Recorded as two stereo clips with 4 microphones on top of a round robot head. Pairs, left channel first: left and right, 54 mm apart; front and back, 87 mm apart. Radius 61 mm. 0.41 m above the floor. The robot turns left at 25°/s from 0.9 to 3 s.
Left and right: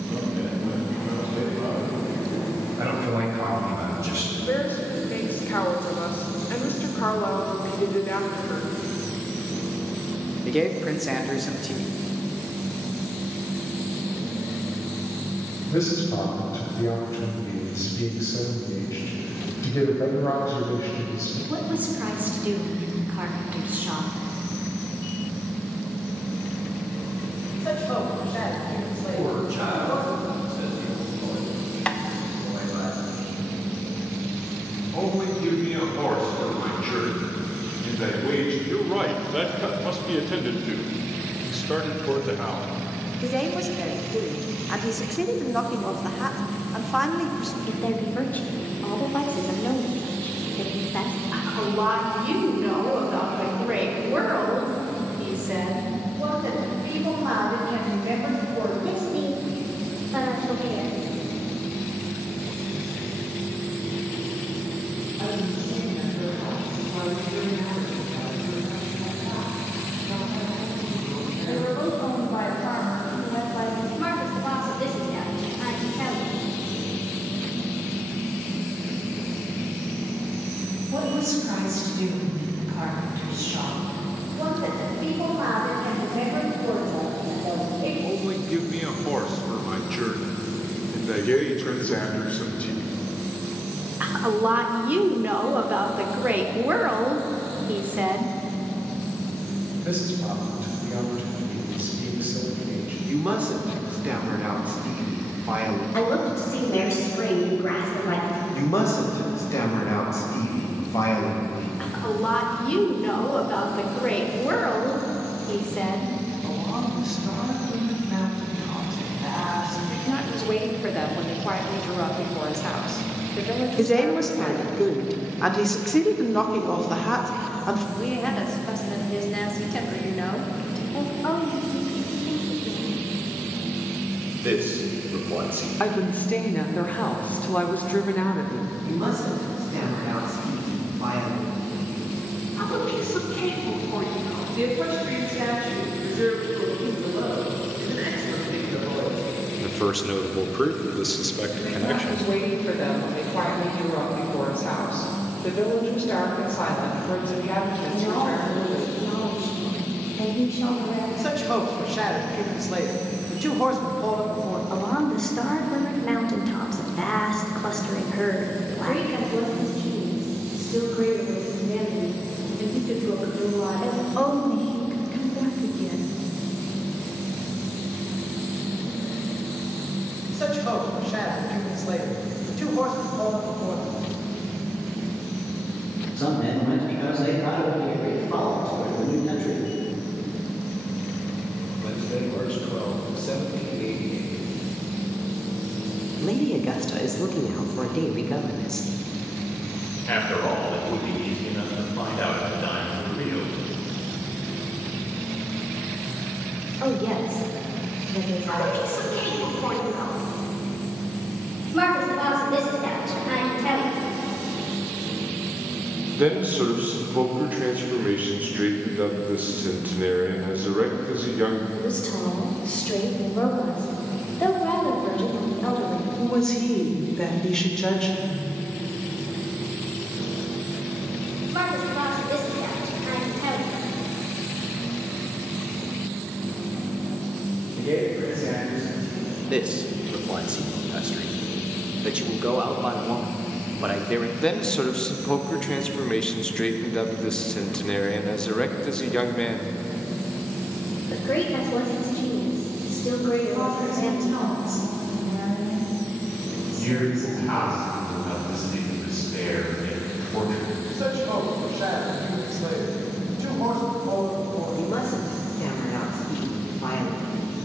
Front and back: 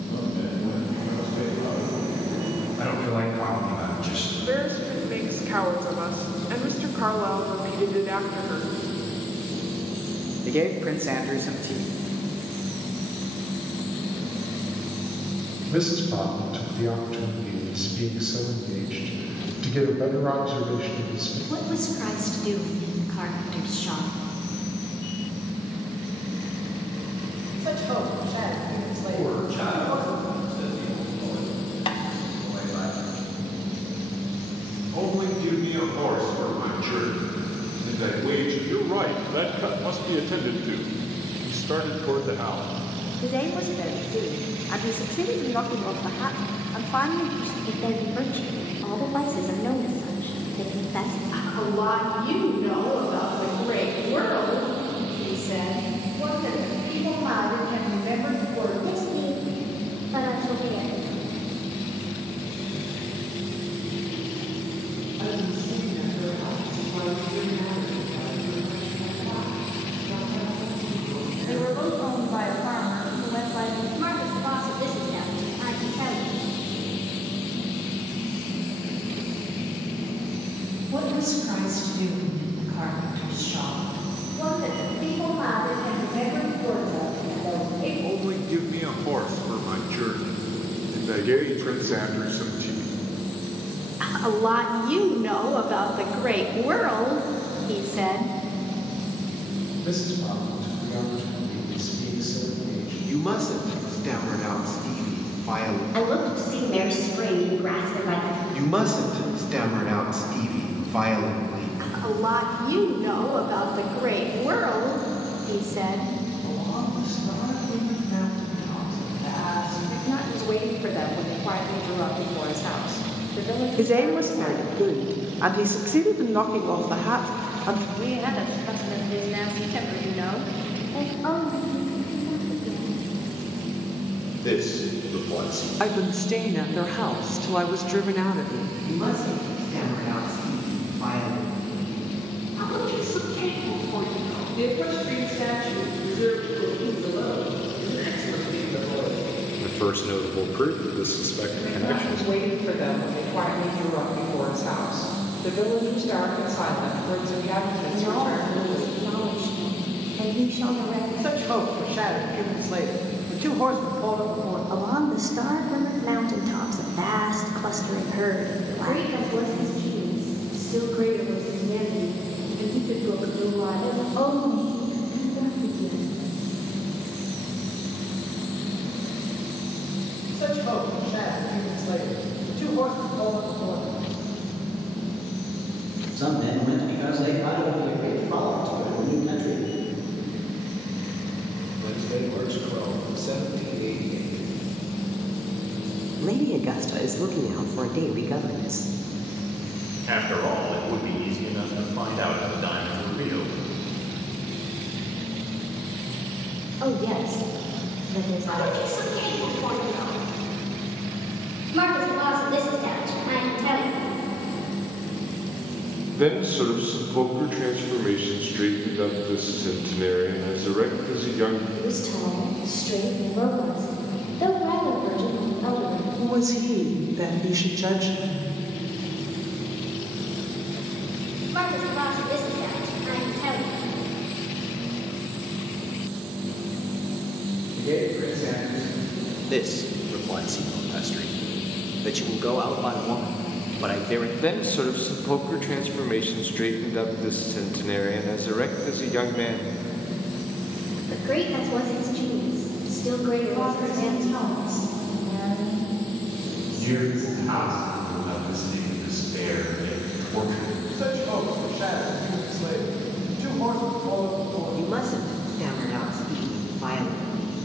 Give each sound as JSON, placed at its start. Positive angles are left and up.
{"t": 0.1, "sound": "a man speaking", "azimuth_deg": -30, "distance_m": 3.0}
{"t": 2.8, "sound": "a man speaking", "azimuth_deg": -75, "distance_m": 2.5}
{"t": 4.4, "sound": "a woman speaking", "azimuth_deg": 125, "distance_m": 1.1}
{"t": 10.4, "sound": "a man speaking", "azimuth_deg": 180, "distance_m": 0.8}
{"t": 15.7, "sound": "a man speaking", "azimuth_deg": 100, "distance_m": 2.5}
{"t": 21.5, "sound": "a woman speaking", "azimuth_deg": -75, "distance_m": 1.6}
{"t": 27.5, "sound": "a man speaking", "azimuth_deg": 155, "distance_m": 2.5}
{"t": 29.1, "sound": "a man speaking", "azimuth_deg": -80, "distance_m": 4.0}
{"t": 31.9, "sound": "tapping", "azimuth_deg": 20, "distance_m": 0.7}
{"t": 34.9, "sound": "a man speaking", "azimuth_deg": 165, "distance_m": 3.5}
{"t": 38.7, "sound": "a man speaking", "azimuth_deg": -170, "distance_m": 0.9}
{"t": 43.2, "sound": "a woman speaking", "azimuth_deg": 0, "distance_m": 0.9}
{"t": 47.7, "sound": "a woman speaking", "azimuth_deg": 55, "distance_m": 1.3}
{"t": 51.3, "sound": "a woman speaking", "azimuth_deg": -35, "distance_m": 2.0}
{"t": 56.2, "sound": "a woman speaking", "azimuth_deg": -130, "distance_m": 2.5}
{"t": 58.8, "sound": "a woman speaking", "azimuth_deg": -150, "distance_m": 1.7}
{"t": 65.2, "sound": "a woman speaking", "azimuth_deg": -150, "distance_m": 3.0}
{"t": 71.5, "sound": "a woman speaking", "azimuth_deg": 75, "distance_m": 2.5}
{"t": 74.0, "sound": "a woman speaking", "azimuth_deg": 175, "distance_m": 1.6}
{"t": 80.9, "sound": "a woman speaking", "azimuth_deg": -125, "distance_m": 3.0}
{"t": 84.3, "sound": "a woman speaking", "azimuth_deg": -90, "distance_m": 2.0}
{"t": 88.0, "sound": "a man speaking", "azimuth_deg": -175, "distance_m": 0.8}
{"t": 91.2, "sound": "a man speaking", "azimuth_deg": 135, "distance_m": 0.9}
{"t": 94.0, "sound": "a woman speaking", "azimuth_deg": -115, "distance_m": 0.9}
{"t": 99.8, "sound": "a man speaking", "azimuth_deg": -40, "distance_m": 3.0}
{"t": 103.0, "sound": "a man speaking", "azimuth_deg": -80, "distance_m": 1.4}
{"t": 105.9, "sound": "a woman speaking", "azimuth_deg": 75, "distance_m": 2.5}
{"t": 108.5, "sound": "a man speaking", "azimuth_deg": 100, "distance_m": 1.9}
{"t": 111.8, "sound": "a woman speaking", "azimuth_deg": 155, "distance_m": 1.2}
{"t": 116.4, "sound": "a woman speaking", "azimuth_deg": -10, "distance_m": 3.0}
{"t": 119.9, "sound": "a woman speaking", "azimuth_deg": 20, "distance_m": 1.1}
{"t": 123.8, "sound": "a woman speaking", "azimuth_deg": 165, "distance_m": 0.8}
{"t": 128.0, "sound": "a woman speaking", "azimuth_deg": 150, "distance_m": 1.1}
{"t": 130.9, "sound": "a woman speaking", "azimuth_deg": 60, "distance_m": 1.4}
{"t": 134.4, "sound": "a man speaking", "azimuth_deg": -45, "distance_m": 1.7}
{"t": 135.8, "sound": "a woman speaking", "azimuth_deg": 80, "distance_m": 0.9}
{"t": 138.8, "sound": "a man speaking", "azimuth_deg": -105, "distance_m": 3.5}
{"t": 142.6, "sound": "a woman speaking", "azimuth_deg": 35, "distance_m": 3.5}
{"t": 144.6, "sound": "a woman speaking", "azimuth_deg": -40, "distance_m": 3.5}
{"t": 149.6, "sound": "a man speaking", "azimuth_deg": 0, "distance_m": 0.9}
{"t": 151.6, "sound": "a woman speaking", "azimuth_deg": 50, "distance_m": 1.5}
{"t": 157.9, "sound": "a woman speaking", "azimuth_deg": 125, "distance_m": 2.0}
{"t": 161.1, "sound": "a man speaking", "azimuth_deg": -175, "distance_m": 1.1}
{"t": 164.7, "sound": "a woman speaking", "azimuth_deg": 165, "distance_m": 1.1}
{"t": 168.7, "sound": "a woman speaking", "azimuth_deg": -160, "distance_m": 1.3}
{"t": 173.8, "sound": "a woman speaking", "azimuth_deg": 10, "distance_m": 1.6}
{"t": 180.3, "sound": "a man speaking", "azimuth_deg": 0, "distance_m": 2.5}
{"t": 186.2, "sound": "a man speaking", "azimuth_deg": 165, "distance_m": 3.5}
{"t": 191.8, "sound": "a man speaking", "azimuth_deg": 160, "distance_m": 2.0}
{"t": 196.2, "sound": "a woman speaking", "azimuth_deg": 160, "distance_m": 0.9}
{"t": 200.1, "sound": "a man speaking", "azimuth_deg": 140, "distance_m": 2.0}
{"t": 206.8, "sound": "a woman speaking", "azimuth_deg": -145, "distance_m": 1.7}
{"t": 208.5, "sound": "a woman speaking", "azimuth_deg": 45, "distance_m": 4.0}
{"t": 211.7, "sound": "a woman speaking", "azimuth_deg": 180, "distance_m": 3.0}
{"t": 216.2, "sound": "a man speaking", "azimuth_deg": -120, "distance_m": 0.9}
{"t": 221.7, "sound": "a woman speaking", "azimuth_deg": 30, "distance_m": 2.5}
{"t": 226.2, "sound": "a woman speaking", "azimuth_deg": 165, "distance_m": 1.4}
{"t": 231.5, "sound": "a woman speaking", "azimuth_deg": -120, "distance_m": 1.8}
{"t": 237.8, "sound": "a man speaking", "azimuth_deg": -130, "distance_m": 2.0}
{"t": 239.5, "sound": "a man speaking", "azimuth_deg": -95, "distance_m": 0.8}
{"t": 244.4, "sound": "a man speaking", "azimuth_deg": 40, "distance_m": 0.8}
{"t": 251.1, "sound": "a woman speaking", "azimuth_deg": 60, "distance_m": 1.6}
{"t": 253.5, "sound": "a woman speaking", "azimuth_deg": -80, "distance_m": 4.0}
{"t": 256.8, "sound": "a man speaking", "azimuth_deg": 175, "distance_m": 3.0}
{"t": 260.9, "sound": "a man speaking", "azimuth_deg": -120, "distance_m": 2.5}
{"t": 264.7, "sound": "a man speaking", "azimuth_deg": 95, "distance_m": 1.1}